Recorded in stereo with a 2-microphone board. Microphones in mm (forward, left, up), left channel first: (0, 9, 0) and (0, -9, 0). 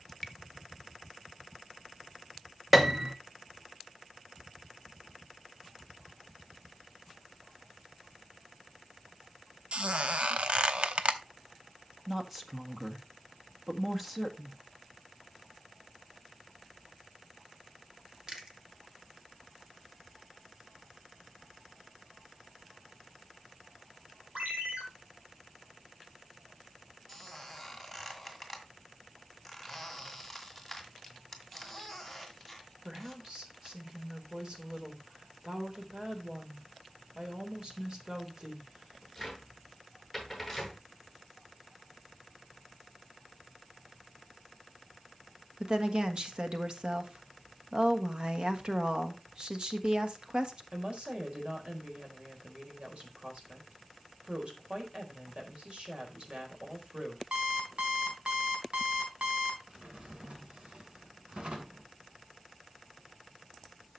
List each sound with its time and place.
0.1 s dripping: centre (ahead or behind), 1.1 m
2.7 s a piano: 5° right (ahead or behind), 1.0 m
9.7 s a squeak: 70° right (ahead or behind), 0.7 m
12.1 s a woman speaking: 10° right (ahead or behind), 1.5 m
18.3 s chewing: 35° right (ahead or behind), 2.5 m
24.4 s a ringtone: 75° right (ahead or behind), 3 m
27.1 s a squeak: centre (ahead or behind), 2 m
32.8 s a woman speaking: 40° right (ahead or behind), 3 m
39.1 s a cupboard door: 5° right (ahead or behind), 8.5 m
45.6 s a woman speaking: 50° right (ahead or behind), 1.4 m
50.7 s a woman speaking: 55° right (ahead or behind), 4 m
57.3 s an alarm clock: 75° right (ahead or behind), 3 m
59.7 s a drawer: 70° right (ahead or behind), 3 m